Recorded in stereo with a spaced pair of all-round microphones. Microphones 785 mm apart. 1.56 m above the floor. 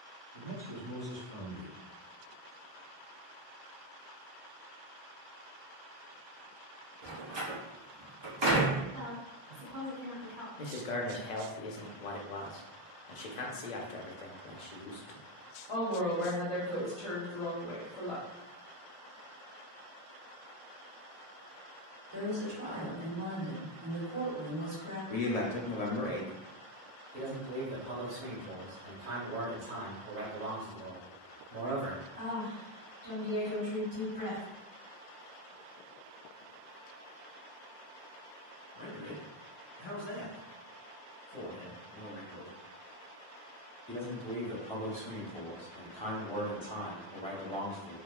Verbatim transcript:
Perhaps it was Moses found you. Missus Gardner's health isn't what it was, and she can't see after everything like she used to. All moreover had their clothes turned the wrong way for luck. There was a trial in London, and the courtroom was crowded. Re-elected November eighth. He doesn't believe that public speech rules, and kind word and time will right belongs to the world. Moreover, ah, Don Diego drew deep breath. Really? How's that? For him, no record. He doesn't believe that public swimming pools and kind word and time will right belongs to the world.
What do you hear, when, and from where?
0.3 s a man speaking: 80° right, 1.3 m
7.0 s a door slam: 35° right (ahead or behind), 0.6 m
8.9 s a woman speaking: 75° right (ahead or behind), 1.6 m
10.6 s a man speaking: 65° left (ahead or behind), 0.6 m
15.7 s a woman speaking: 40° left (ahead or behind), 0.9 m
22.1 s a woman speaking: 30° right (ahead or behind), 1.3 m
25.1 s a man speaking: 55° left (ahead or behind), 0.6 m
27.1 s a man speaking: 85° right, 1.3 m
32.1 s a woman speaking: 30° right (ahead or behind), 1.3 m
38.8 s a man speaking: 45° left (ahead or behind), 1.2 m
43.9 s a man speaking: 10° left (ahead or behind), 0.6 m